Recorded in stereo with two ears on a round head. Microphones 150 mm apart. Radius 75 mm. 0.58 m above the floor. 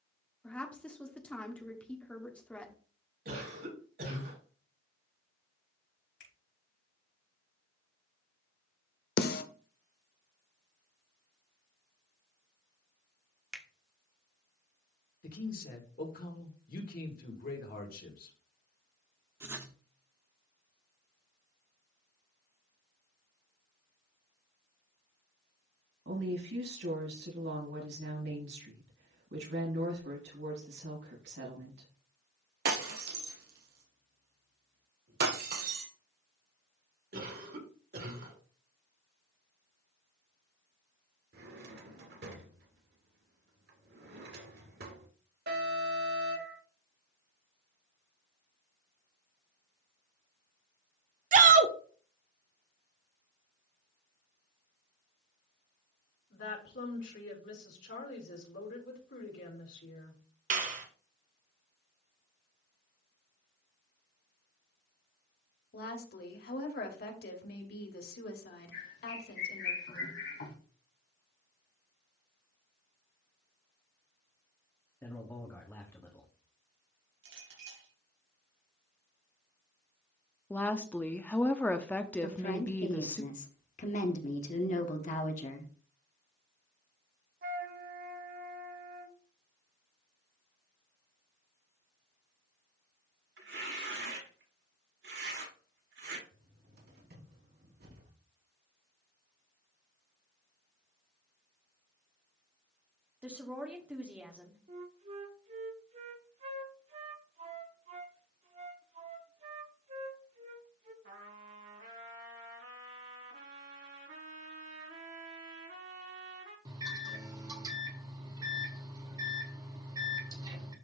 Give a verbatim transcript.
Perhaps this was the time to repeat Herbert's threat. The king said, "O Kamal, you came through great hardships. Only a few stores stood along what is now Main Street, which ran northward towards the Selkirk settlement. That plum tree of Missus Charlie's is loaded with fruit again this year. Lastly, however effective may be the suicide absent in the... General Beauregard laughed a little. Lastly, however effective may be the suicide... Commend me to the noble dowager. The sorority enthusiasm.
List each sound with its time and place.
0.4 s a woman speaking: 5° left (ahead or behind), 1.5 m
3.2 s a cough: 65° right (ahead or behind), 5 m
6.2 s a finger snap: 70° left (ahead or behind), 4.5 m
9.2 s a snare drum: 60° left (ahead or behind), 0.9 m
13.5 s a finger snap: 5° right (ahead or behind), 1.0 m
15.2 s a man speaking: 60° left (ahead or behind), 2 m
19.4 s writing: 15° right (ahead or behind), 1.0 m
26.1 s a woman speaking: 75° right (ahead or behind), 4 m
32.6 s breaking glass: 60° right (ahead or behind), 2 m
37.1 s a cough: 60° right (ahead or behind), 2.5 m
41.3 s a drawer: 65° right (ahead or behind), 2 m
45.5 s an alarm: 70° right (ahead or behind), 5.5 m
51.3 s a shout: 50° right (ahead or behind), 0.9 m
56.3 s a woman speaking: 80° left, 4.5 m
60.5 s a clap: 45° right (ahead or behind), 1.4 m
65.7 s a woman speaking: 60° left (ahead or behind), 2.0 m
68.7 s a bird: 60° left (ahead or behind), 3 m
75.0 s a man speaking: 15° left (ahead or behind), 1.3 m
77.2 s a clink: 75° right (ahead or behind), 4 m
80.5 s a woman speaking: 10° left (ahead or behind), 0.6 m
82.2 s a woman speaking: 45° left (ahead or behind), 1.4 m
87.4 s a flute: 55° right (ahead or behind), 1.0 m
93.4 s tearing paper: 75° right (ahead or behind), 6 m
96.3 s a cupboard door: 65° right (ahead or behind), 3.5 m
103.2 s a woman speaking: 10° right (ahead or behind), 1.6 m
104.7 s a flute: 40° right (ahead or behind), 1.1 m
111.0 s a trumpet: 70° right (ahead or behind), 4.5 m
116.7 s a microwave: 25° right (ahead or behind), 1.3 m